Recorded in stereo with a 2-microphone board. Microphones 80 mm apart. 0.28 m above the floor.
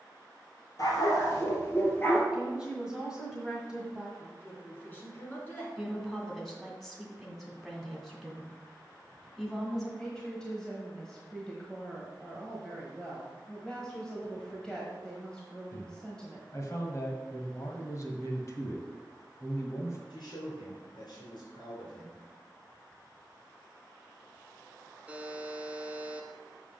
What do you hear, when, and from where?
0.8 s a dog barking: 50° left (ahead or behind), 1.8 m; by 2.2 s 25° left (ahead or behind), 1.5 m
2.3 s a woman speaking: 10° right (ahead or behind), 1.7 m
4.2 s a woman speaking: 25° left (ahead or behind), 3.5 m
5.8 s a woman speaking: 5° left (ahead or behind), 2 m
10.0 s a woman speaking: 10° left (ahead or behind), 1.2 m
15.7 s a man speaking: 40° left (ahead or behind), 1.7 m
20.1 s a man speaking: 60° left (ahead or behind), 2.5 m
25.1 s a buzzer: 20° right (ahead or behind), 1.3 m